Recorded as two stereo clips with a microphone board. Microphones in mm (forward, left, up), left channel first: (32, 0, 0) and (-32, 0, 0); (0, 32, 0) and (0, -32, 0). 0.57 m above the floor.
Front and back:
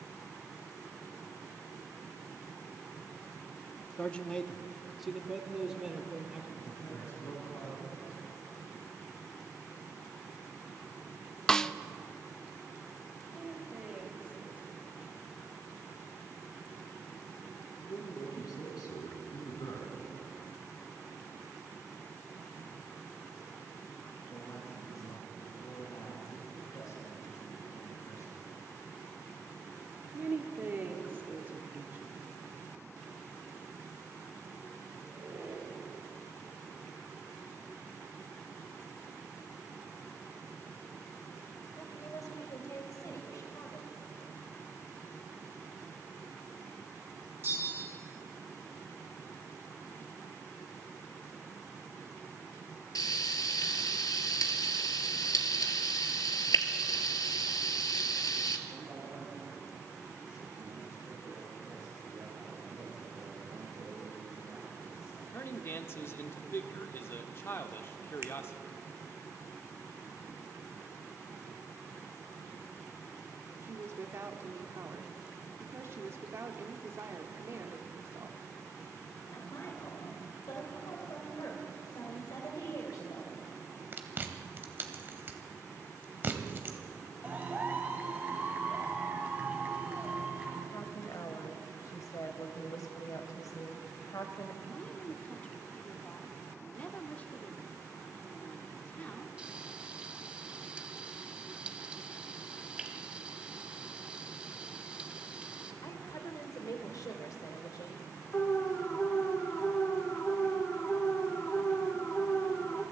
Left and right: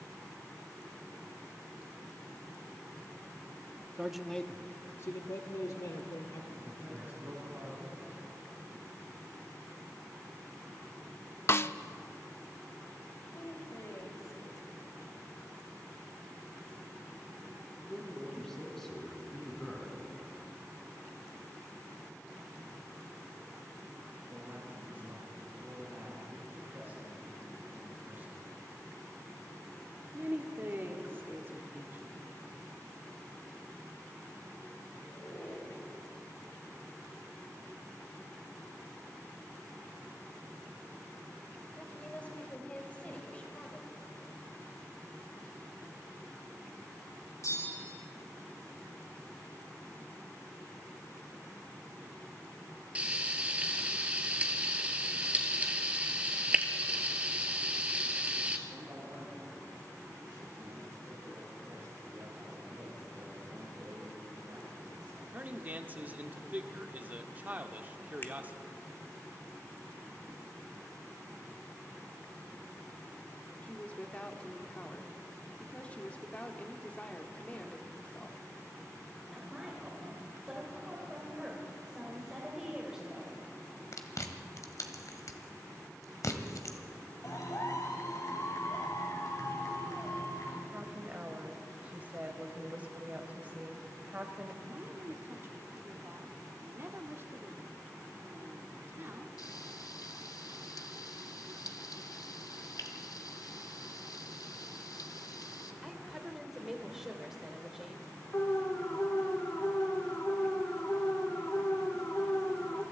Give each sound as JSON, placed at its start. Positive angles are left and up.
{"t": 4.0, "sound": "a man speaking", "azimuth_deg": -30, "distance_m": 0.8}
{"t": 6.6, "sound": "a man speaking", "azimuth_deg": -30, "distance_m": 4.5}
{"t": 11.5, "sound": "a snare drum", "azimuth_deg": 75, "distance_m": 0.5}
{"t": 13.3, "sound": "a woman speaking", "azimuth_deg": 115, "distance_m": 3.5}
{"t": 17.8, "sound": "a man speaking", "azimuth_deg": 10, "distance_m": 5.5}
{"t": 24.3, "sound": "a man speaking", "azimuth_deg": -25, "distance_m": 9.0}
{"t": 30.1, "sound": "a woman speaking", "azimuth_deg": -135, "distance_m": 1.5}
{"t": 35.0, "sound": "a squeak", "azimuth_deg": 145, "distance_m": 8.5}
{"t": 41.8, "sound": "a woman speaking", "azimuth_deg": 25, "distance_m": 3.0}
{"t": 47.4, "sound": "a bell", "azimuth_deg": 130, "distance_m": 3.5}
{"t": 53.0, "sound": "frying", "azimuth_deg": -20, "distance_m": 1.9}
{"t": 58.7, "sound": "a man speaking", "azimuth_deg": -145, "distance_m": 9.5}
{"t": 65.3, "sound": "a man speaking", "azimuth_deg": -35, "distance_m": 1.3}
{"t": 68.2, "sound": "a finger snap", "azimuth_deg": 140, "distance_m": 1.0}
{"t": 73.6, "sound": "a woman speaking", "azimuth_deg": 155, "distance_m": 1.4}
{"t": 79.3, "sound": "a woman speaking", "azimuth_deg": -10, "distance_m": 2.5}
{"t": 83.9, "sound": "chewing", "azimuth_deg": 125, "distance_m": 1.7}
{"t": 87.2, "sound": "a clap", "azimuth_deg": 120, "distance_m": 3.5}
{"t": 90.7, "sound": "a woman speaking", "azimuth_deg": -25, "distance_m": 2.5}
{"t": 94.6, "sound": "a woman speaking", "azimuth_deg": -55, "distance_m": 1.5}
{"t": 99.4, "sound": "frying", "azimuth_deg": 110, "distance_m": 1.4}
{"t": 105.8, "sound": "a woman speaking", "azimuth_deg": -5, "distance_m": 2.0}
{"t": 108.3, "sound": "an alarm", "azimuth_deg": 55, "distance_m": 1.4}